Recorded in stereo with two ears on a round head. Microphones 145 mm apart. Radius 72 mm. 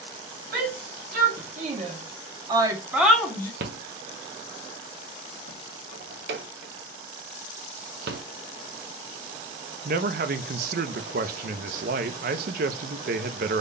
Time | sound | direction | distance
0.5 | a shout | 60° right (ahead or behind) | 1.8 m
3.6 | a rattle | 70° right (ahead or behind) | 0.7 m
9.8 | a man speaking | 60° right (ahead or behind) | 0.5 m